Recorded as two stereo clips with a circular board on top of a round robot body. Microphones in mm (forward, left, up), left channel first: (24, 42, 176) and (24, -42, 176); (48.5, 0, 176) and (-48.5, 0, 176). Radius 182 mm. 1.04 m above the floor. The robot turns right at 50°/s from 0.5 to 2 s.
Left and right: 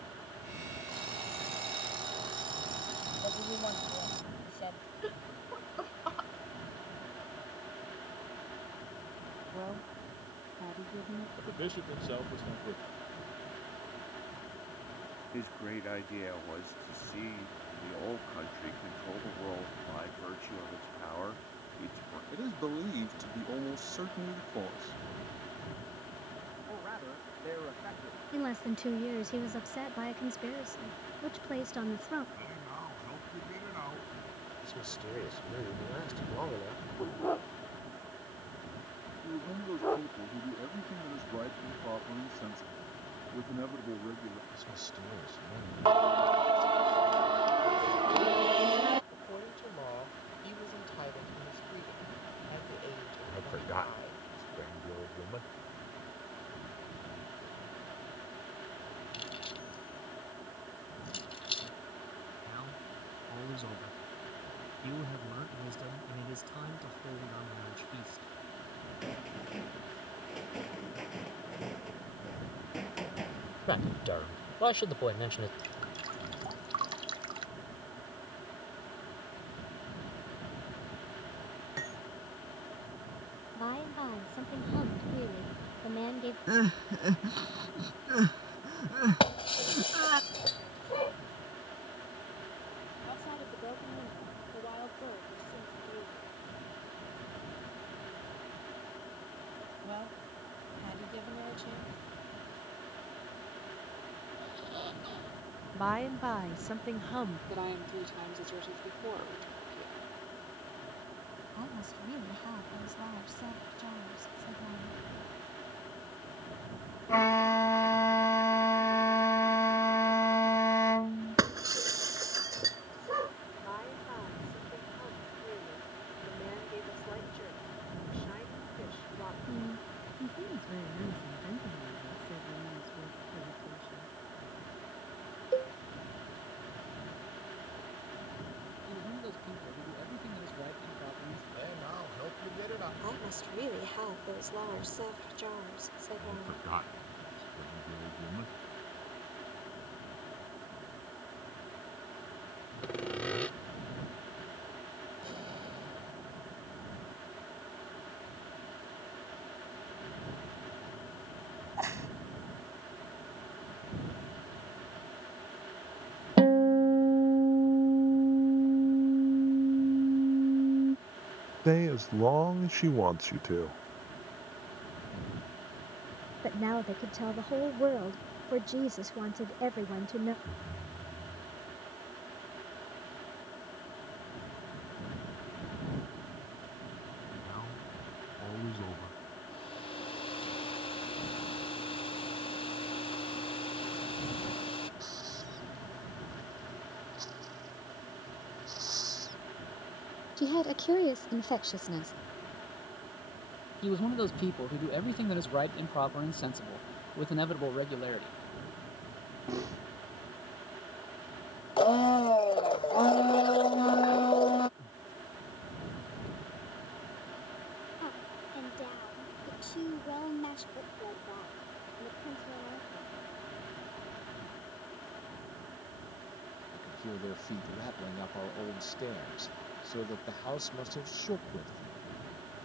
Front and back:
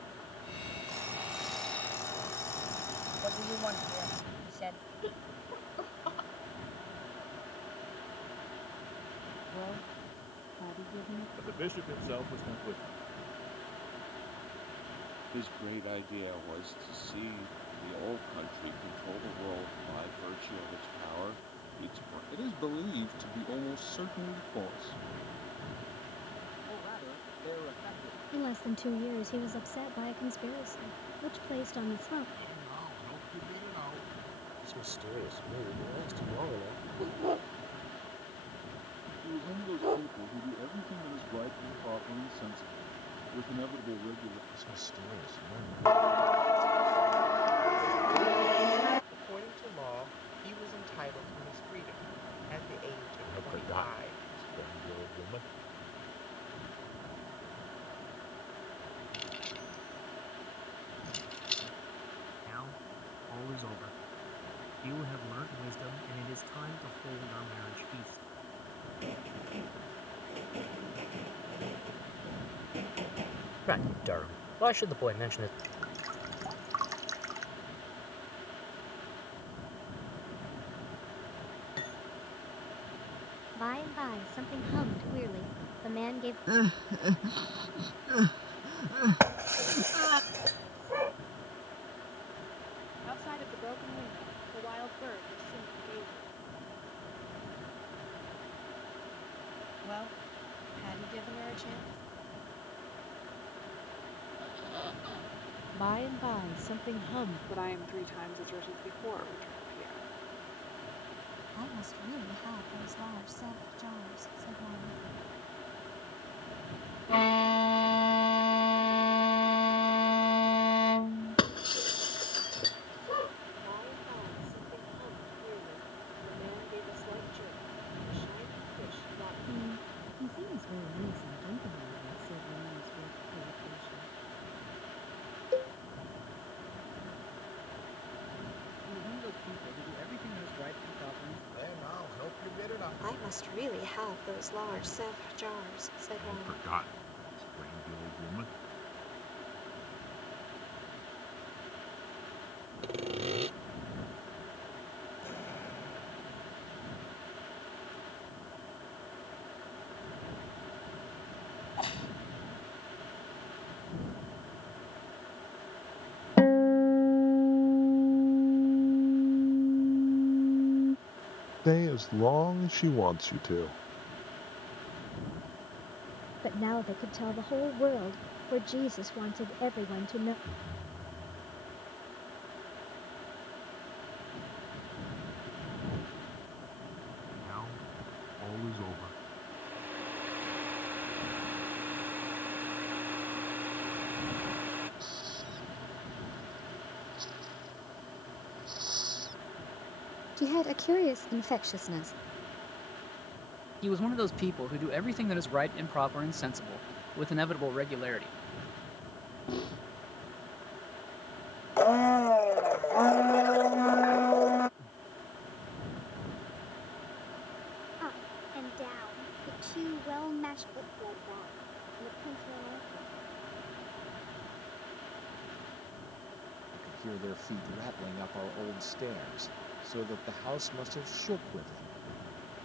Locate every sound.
0.9 s an alarm clock: 120° right; by 4.2 s 65° right
3.2 s a woman speaking: 95° left
5.0 s laughter: straight ahead
9.5 s a woman speaking: 40° right
11.4 s a man speaking: 115° right
15.3 s a man speaking: 150° left
22.3 s a man speaking: 40° right
26.7 s a man speaking: 35° right
28.3 s a woman speaking: 10° right
32.4 s a man speaking: 150° right
34.6 s a man speaking: 170° left
37.0 s a dog barking: 160° left
39.2 s a man speaking: 145° right
44.5 s a man speaking: 130° right
45.9 s singing: 60° right
49.1 s a woman speaking: 80° left
53.2 s a man speaking: 35° left
59.1 s keys jangling: 80° left
62.5 s a man speaking: 110° right
69.0 s a rattle: 175° right
73.7 s a man speaking: 65° left
75.6 s dripping: 120° right
81.8 s cutlery clinking: 35° right
83.5 s a woman speaking: 85° left
86.5 s crying: 135° right
89.2 s breaking glass: 115° left
93.0 s a woman speaking: 80° left
99.8 s a woman speaking: 85° right
104.4 s a squeak: 105° right
105.7 s a woman speaking: 5° right
107.5 s a woman speaking: 75° right
111.5 s a woman speaking: 125° right
117.1 s a violin: 35° left
121.4 s breaking glass: 40° right
123.6 s a woman speaking: 165° left
129.5 s a woman speaking: 165° right
135.5 s a cowbell: 125° left
138.9 s a man speaking: 110° right
141.5 s a man speaking: 50° right
143.0 s a woman speaking: 95° right
146.2 s a man speaking: 85° right
152.8 s sawing: 165° left
155.2 s an explosion: 70° right
161.6 s a crack: 30° right
166.4 s a guitar: 65° right
171.7 s a man speaking: 40° right
176.4 s a woman speaking: 45° right
180.4 s a thud: 160° right
187.4 s a man speaking: 105° left
189.5 s a hair dryer: 110° left
195.0 s a hiss: 135° right
200.4 s a woman speaking: 55° left
203.8 s a man speaking: 90° left
209.5 s a snare drum: 40° right
211.8 s a blender: 70° left
214.8 s breathing: 55° left
218.0 s a woman speaking: 100° left
220.8 s a woman speaking: 135° left
226.7 s a man speaking: 130° left